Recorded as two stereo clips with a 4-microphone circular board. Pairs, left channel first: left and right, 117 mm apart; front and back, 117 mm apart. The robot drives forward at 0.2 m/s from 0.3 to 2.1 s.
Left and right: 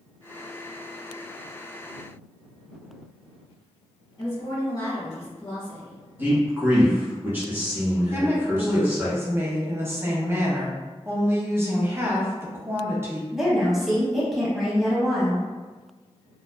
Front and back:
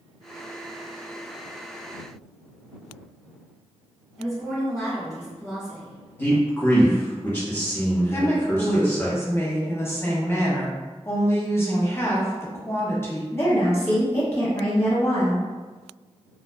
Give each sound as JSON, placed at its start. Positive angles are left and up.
{"t": 4.2, "sound": "a woman speaking", "azimuth_deg": 85, "distance_m": 1.2}
{"t": 6.2, "sound": "a man speaking", "azimuth_deg": -45, "distance_m": 1.0}
{"t": 8.1, "sound": "a woman speaking", "azimuth_deg": -45, "distance_m": 0.6}
{"t": 13.3, "sound": "a woman speaking", "azimuth_deg": -5, "distance_m": 0.6}